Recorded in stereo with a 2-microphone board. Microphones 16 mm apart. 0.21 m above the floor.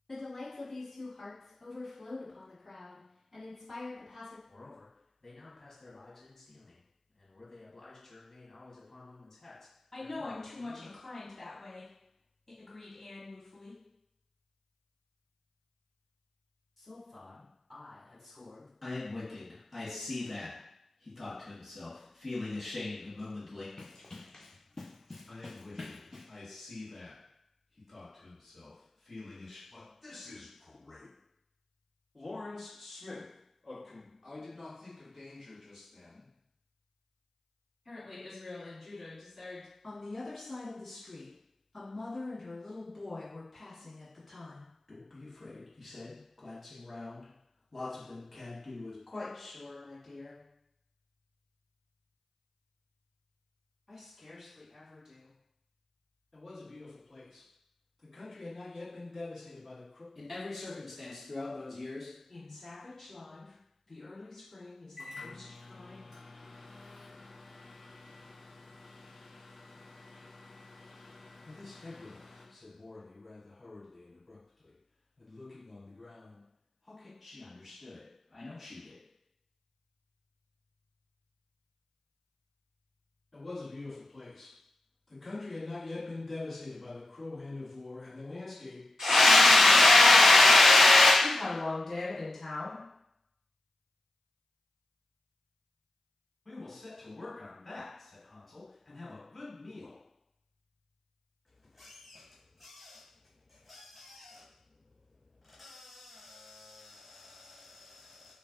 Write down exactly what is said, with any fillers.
The delights of these two hearts overflowed upon the crowd, and inspired the passage. Moreover, they now passed their lives in stealing, and were they obliged to remain always upon women's hats? I know I'm too much inclined that way, agreed Anne ruefully. So far, I have scored. I am wicked. I see that, he thought to himself, feeling ashamed a moment later. I am wicked. I see that, he thought to himself, feeling ashamed. But this is great. Lawrence Smith of Com- I did not think of danger just then. Apparently Israel and Judah desired. On the other side of the street, a mother and her little boy were passing at the time. Don't be afraid, he said, glancing round. Lots of them can't do as... Quite sure, my dear. I scarcely ever do. It was a beautiful place. The country had not yet been devastated by the crook. In every circumstance throughout those years. In savage life, the early spring is the most kind. Well, this temperament, said Morley rather hurriedly and abruptly, and looking on the ground. How can she understood it? I know she did. It was a beautiful place. The country had not yet been devastated by the Crow Hand of War, and the landscape... How long, David, in town? We will set to work on that, said Hansel, and have a good meal.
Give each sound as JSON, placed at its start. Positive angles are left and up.
{"t": 0.1, "sound": "a woman speaking", "side_deg": 20, "distance_m": 1.3}
{"t": 4.5, "sound": "a man speaking", "side_deg": 35, "distance_m": 1.2}
{"t": 9.9, "sound": "a woman speaking", "side_deg": 25, "distance_m": 1.3}
{"t": 16.8, "sound": "a man speaking", "side_deg": -5, "distance_m": 0.9}
{"t": 18.8, "sound": "a man speaking", "side_deg": -25, "distance_m": 2.0}
{"t": 23.8, "sound": "running footsteps", "side_deg": 65, "distance_m": 1.0}
{"t": 25.3, "sound": "a man speaking", "side_deg": -10, "distance_m": 1.7}
{"t": 29.7, "sound": "a man speaking", "side_deg": 0, "distance_m": 1.7}
{"t": 32.1, "sound": "a man speaking", "side_deg": -25, "distance_m": 1.1}
{"t": 34.2, "sound": "a man speaking", "side_deg": -40, "distance_m": 1.7}
{"t": 37.9, "sound": "a woman speaking", "side_deg": -45, "distance_m": 2.0}
{"t": 39.8, "sound": "a woman speaking", "side_deg": -5, "distance_m": 1.6}
{"t": 44.9, "sound": "a man speaking", "side_deg": -10, "distance_m": 1.1}
{"t": 49.1, "sound": "a woman speaking", "side_deg": -5, "distance_m": 1.3}
{"t": 53.9, "sound": "a woman speaking", "side_deg": -40, "distance_m": 1.7}
{"t": 56.3, "sound": "a man speaking", "side_deg": -35, "distance_m": 1.8}
{"t": 60.1, "sound": "a man speaking", "side_deg": -20, "distance_m": 1.1}
{"t": 62.3, "sound": "a woman speaking", "side_deg": 0, "distance_m": 1.2}
{"t": 65.0, "sound": "a microwave", "side_deg": -35, "distance_m": 1.4}
{"t": 71.5, "sound": "a man speaking", "side_deg": -5, "distance_m": 1.1}
{"t": 77.2, "sound": "a man speaking", "side_deg": -15, "distance_m": 1.8}
{"t": 83.3, "sound": "a man speaking", "side_deg": -10, "distance_m": 1.9}
{"t": 89.0, "sound": "a scream", "side_deg": -45, "distance_m": 1.9}
{"t": 91.2, "sound": "a woman speaking", "side_deg": 15, "distance_m": 1.2}
{"t": 96.5, "sound": "a man speaking", "side_deg": 15, "distance_m": 1.8}
{"t": 101.5, "sound": "a squeak", "side_deg": -10, "distance_m": 1.2}